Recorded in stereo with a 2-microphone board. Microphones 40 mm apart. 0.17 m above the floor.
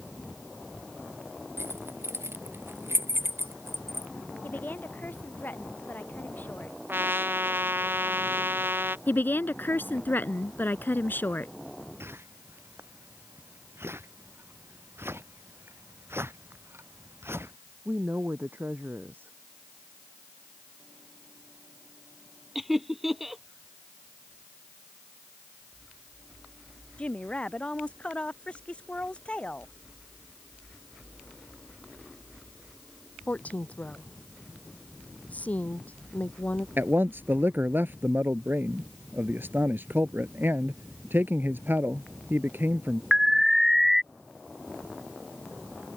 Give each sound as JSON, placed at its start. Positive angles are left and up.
{"t": 1.6, "sound": "keys jangling", "side_deg": -80}
{"t": 4.4, "sound": "a woman speaking", "side_deg": 45}
{"t": 6.9, "sound": "a trumpet", "side_deg": -55}
{"t": 9.1, "sound": "a woman speaking", "side_deg": 55}
{"t": 12.0, "sound": "a whoosh", "side_deg": -75}
{"t": 17.9, "sound": "a woman speaking", "side_deg": -55}
{"t": 22.6, "sound": "laughter", "side_deg": -5}
{"t": 27.0, "sound": "a woman speaking", "side_deg": 30}
{"t": 33.3, "sound": "a woman speaking", "side_deg": 35}
{"t": 36.8, "sound": "a man speaking", "side_deg": -55}
{"t": 43.1, "sound": "an alarm", "side_deg": -5}